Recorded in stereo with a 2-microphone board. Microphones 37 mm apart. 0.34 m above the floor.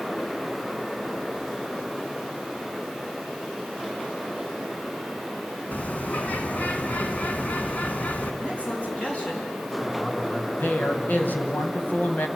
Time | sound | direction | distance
5.7 | a bird | 45° left (ahead or behind) | 1.3 m
8.4 | a man speaking | 35° left (ahead or behind) | 4 m
10.6 | a woman speaking | 55° left (ahead or behind) | 2 m